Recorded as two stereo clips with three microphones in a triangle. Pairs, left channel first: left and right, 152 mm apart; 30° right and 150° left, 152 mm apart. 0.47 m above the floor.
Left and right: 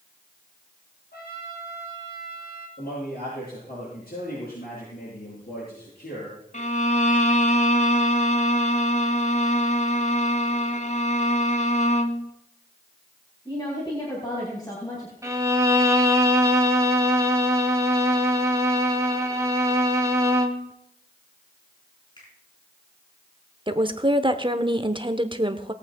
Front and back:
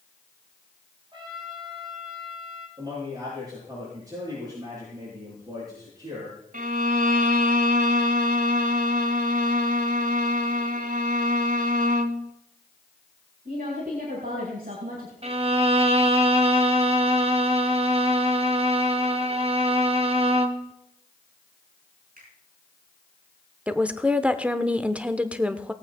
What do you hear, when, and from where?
1.1 s a trumpet: 90° left, 4.5 m
2.8 s a man speaking: 95° left, 8 m
6.5 s a violin: 125° left, 1.1 m
13.4 s a woman speaking: 150° left, 4.5 m
15.2 s a violin: 160° right, 1.1 m
22.2 s a finger snap: 145° left, 9.5 m
23.7 s a woman speaking: 130° right, 0.9 m